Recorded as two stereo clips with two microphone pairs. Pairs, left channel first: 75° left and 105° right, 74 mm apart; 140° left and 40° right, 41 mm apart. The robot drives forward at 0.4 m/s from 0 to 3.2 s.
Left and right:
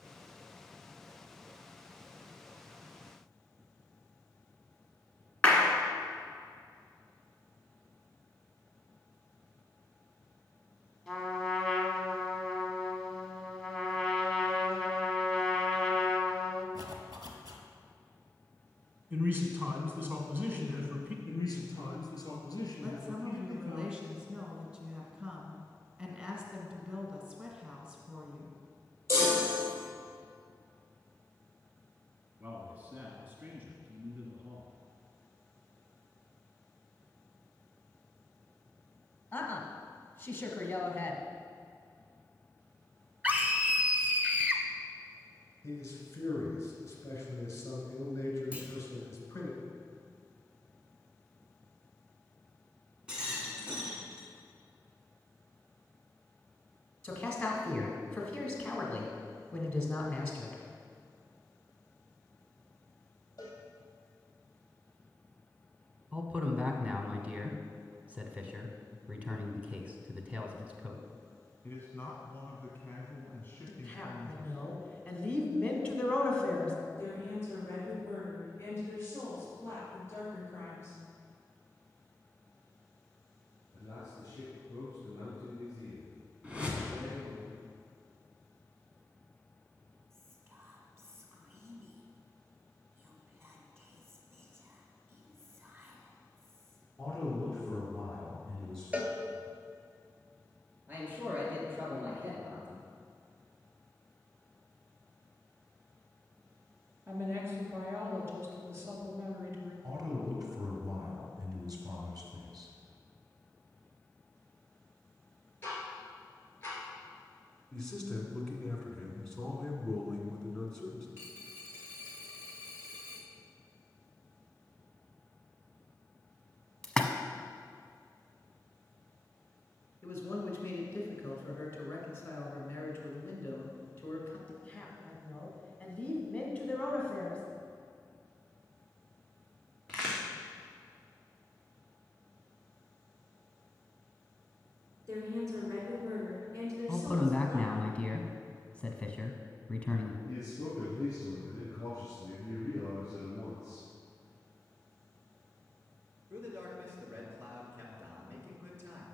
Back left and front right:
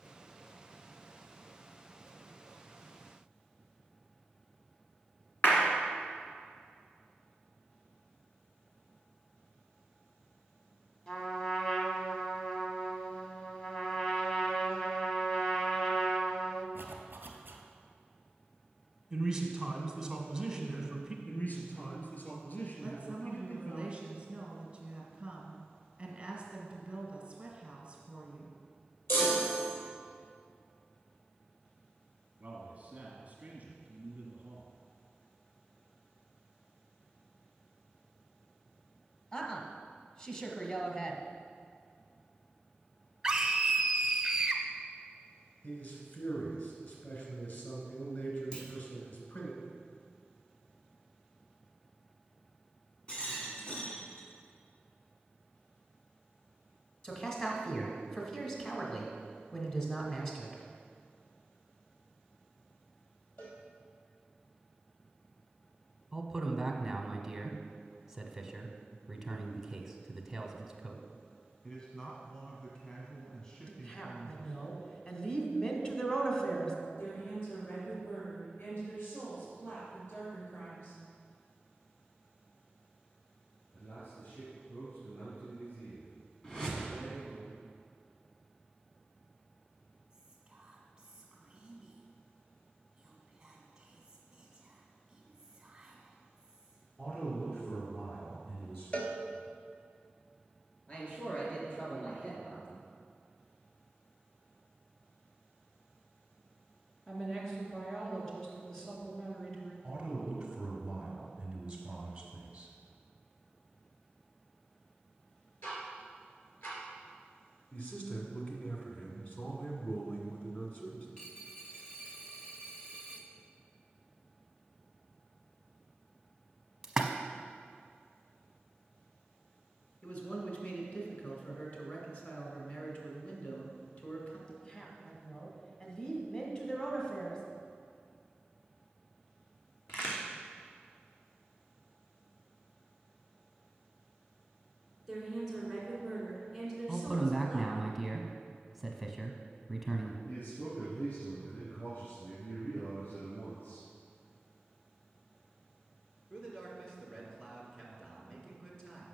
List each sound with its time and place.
5.4 s a clap: 145° left, 1.5 m
11.1 s a trumpet: 155° left, 0.9 m
16.8 s a zipper: 75° right, 1.2 m
19.1 s a man speaking: 105° right, 1.3 m
21.2 s a man speaking: 105° left, 3 m
22.8 s a woman speaking: 50° right, 1.6 m
29.1 s a chime: 130° left, 3 m
32.4 s a man speaking: 55° right, 1.8 m
39.3 s a woman speaking: 105° left, 1.2 m
43.2 s a scream: 100° right, 1.0 m
45.6 s a man speaking: 120° left, 2.5 m
48.5 s a clunk: 165° right, 1.3 m
53.1 s a rattle: 175° right, 2 m
57.0 s a man speaking: 130° left, 1.4 m
63.4 s a cowbell: 120° left, 2.5 m
66.1 s a man speaking: 115° right, 1.0 m
71.6 s a man speaking: 95° left, 1.6 m
73.7 s a woman speaking: 135° left, 1.4 m
77.0 s a woman speaking: 130° left, 3 m
83.7 s a man speaking: 120° left, 3.5 m
86.4 s a whoosh: 170° right, 1.7 m
90.1 s whispering: 105° right, 1.8 m
97.0 s a man speaking: 155° left, 3 m
98.9 s a cowbell: 175° right, 1.1 m
100.9 s a man speaking: 165° right, 3.5 m
107.1 s a woman speaking: 150° right, 2.5 m
109.8 s a man speaking: 110° right, 2 m
115.6 s ticking: 135° left, 2.5 m
117.7 s a man speaking: 155° left, 1.8 m
121.2 s a dropped coin: 160° right, 3.5 m
126.8 s a splash: 10° left, 0.9 m
130.0 s a man speaking: 130° left, 2 m
134.5 s a woman speaking: 120° left, 1.3 m
139.9 s a crack: 155° left, 2.5 m
145.1 s a woman speaking: 135° right, 2.5 m
146.9 s a man speaking: 45° left, 1.0 m
150.2 s a man speaking: 110° left, 3 m
156.3 s a man speaking: 155° right, 2.5 m